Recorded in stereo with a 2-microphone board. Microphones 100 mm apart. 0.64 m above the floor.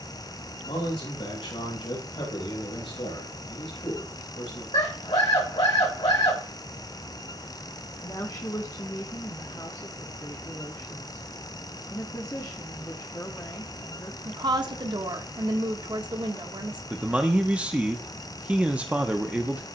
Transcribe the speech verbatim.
Mullins, in fact, Sean joked pepperly in the Red Star. It was true. Personal. Now she was to meet him in the house of her great relations, in a position in which her rank and her... He paused at the door and then moved towards the window where Miss... With the money he received, he and his father were able to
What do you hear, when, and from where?
0.6 s a man speaking: 70° left (ahead or behind), 5 m
4.7 s a scream: 70° left (ahead or behind), 2.5 m
8.0 s a woman speaking: 35° left (ahead or behind), 1.3 m
14.2 s a woman speaking: 50° right (ahead or behind), 1.4 m
16.9 s a man speaking: 15° right (ahead or behind), 0.8 m